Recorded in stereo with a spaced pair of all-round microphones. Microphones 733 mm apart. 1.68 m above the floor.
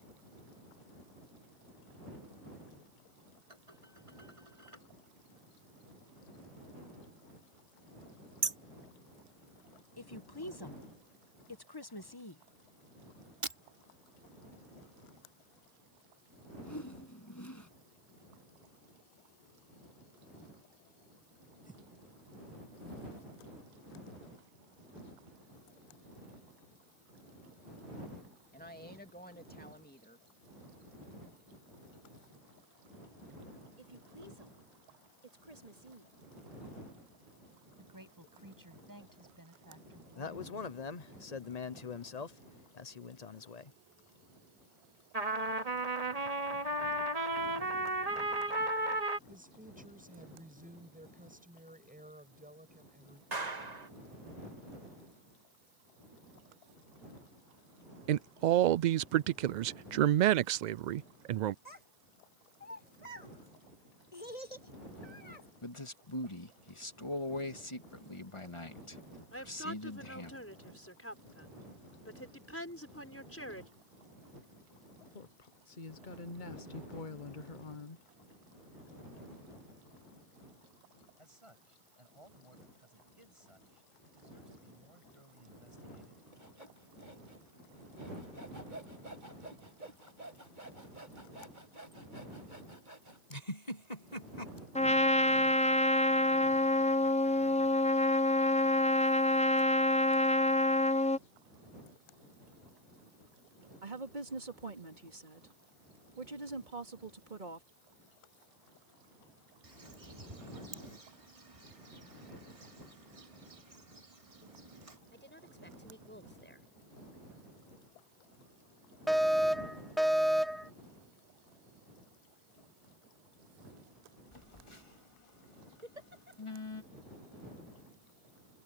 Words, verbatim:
If you please them, it's Christmas Eve. And I ain't a-going to tell him either. If you please them, it's Christmas Eve. The grateful creature thanked his benefactor. That was one of them, said the man to himself as he went on his way. His features had resumed their customary air of delicate and... In all these particulars, Germanic slavery and Rome... With this booty, he stole away secretly by night. I have thought of an alternative, Sir Kafka, but it depends upon your charity. Poor Potsy has got a nasty boil under her arm. As such, and all the more because it is such, it deserves to be more thoroughly investigated. Business appointment, he said, which it is impossible to put off. I did not expect to meet wolves there.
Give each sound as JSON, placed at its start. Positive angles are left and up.
{"t": 3.5, "sound": "dishes clattering", "side_deg": -40}
{"t": 8.4, "sound": "hammering", "side_deg": -50}
{"t": 10.0, "sound": "a woman speaking", "side_deg": 30}
{"t": 13.4, "sound": "breaking glass", "side_deg": -40}
{"t": 16.6, "sound": "a whoosh", "side_deg": 20}
{"t": 21.6, "sound": "a whoosh", "side_deg": 10}
{"t": 28.5, "sound": "a woman speaking", "side_deg": 10}
{"t": 33.8, "sound": "a woman speaking", "side_deg": -50}
{"t": 37.8, "sound": "a woman speaking", "side_deg": -25}
{"t": 40.2, "sound": "a man speaking", "side_deg": 55}
{"t": 45.1, "sound": "a trumpet", "side_deg": -50}
{"t": 49.3, "sound": "a woman speaking", "side_deg": -10}
{"t": 53.3, "sound": "a clap", "side_deg": -60}
{"t": 58.1, "sound": "a man speaking", "side_deg": -70}
{"t": 61.6, "sound": "a child speaking", "side_deg": 55}
{"t": 65.6, "sound": "a man speaking", "side_deg": 40}
{"t": 69.3, "sound": "a woman speaking", "side_deg": 15}
{"t": 75.2, "sound": "a woman speaking", "side_deg": 85}
{"t": 81.2, "sound": "a man speaking", "side_deg": -40}
{"t": 86.3, "sound": "sawing", "side_deg": -85}
{"t": 93.3, "sound": "a giggle", "side_deg": 60}
{"t": 94.8, "sound": "a trumpet", "side_deg": 10}
{"t": 103.8, "sound": "a woman speaking", "side_deg": -85}
{"t": 109.6, "sound": "a bird", "side_deg": -45}
{"t": 115.1, "sound": "a woman speaking", "side_deg": 15}
{"t": 119.1, "sound": "a fire alarm", "side_deg": 0}
{"t": 124.3, "sound": "a phone buzzing", "side_deg": 40}
{"t": 125.8, "sound": "a giggle", "side_deg": -60}